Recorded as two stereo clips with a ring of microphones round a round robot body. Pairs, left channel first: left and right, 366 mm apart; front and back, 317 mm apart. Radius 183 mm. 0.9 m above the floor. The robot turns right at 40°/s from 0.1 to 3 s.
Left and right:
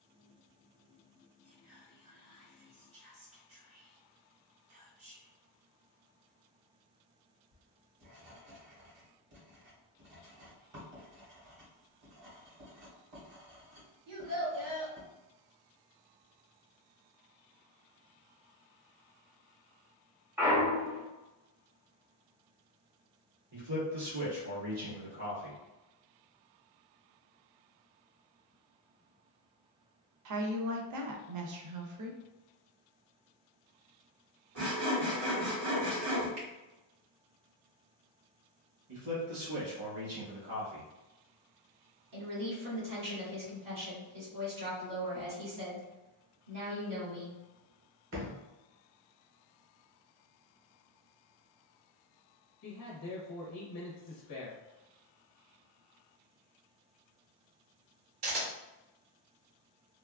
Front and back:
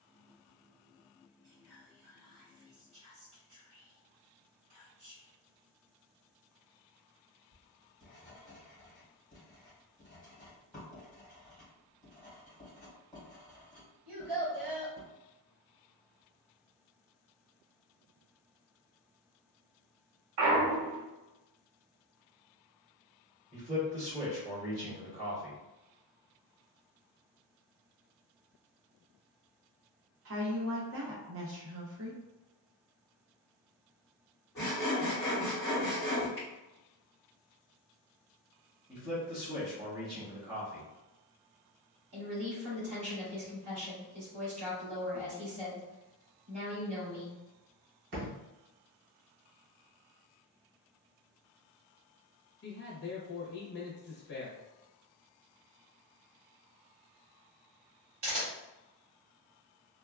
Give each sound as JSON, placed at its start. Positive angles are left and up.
{"t": 1.4, "sound": "whispering", "azimuth_deg": 175, "distance_m": 2.0}
{"t": 7.5, "sound": "writing", "azimuth_deg": -85, "distance_m": 1.9}
{"t": 14.1, "sound": "a child speaking", "azimuth_deg": -115, "distance_m": 1.8}
{"t": 20.4, "sound": "a clunk", "azimuth_deg": -175, "distance_m": 0.8}
{"t": 23.5, "sound": "a man speaking", "azimuth_deg": -105, "distance_m": 1.9}
{"t": 30.2, "sound": "a woman speaking", "azimuth_deg": -130, "distance_m": 0.5}
{"t": 34.5, "sound": "sawing", "azimuth_deg": -80, "distance_m": 1.7}
{"t": 36.4, "sound": "a finger snap", "azimuth_deg": -100, "distance_m": 1.8}
{"t": 38.9, "sound": "a man speaking", "azimuth_deg": -100, "distance_m": 1.2}
{"t": 42.1, "sound": "a woman speaking", "azimuth_deg": -125, "distance_m": 1.7}
{"t": 48.1, "sound": "a thud", "azimuth_deg": -145, "distance_m": 1.3}
{"t": 52.6, "sound": "a man speaking", "azimuth_deg": 50, "distance_m": 0.8}
{"t": 58.2, "sound": "a camera shutter", "azimuth_deg": -130, "distance_m": 1.5}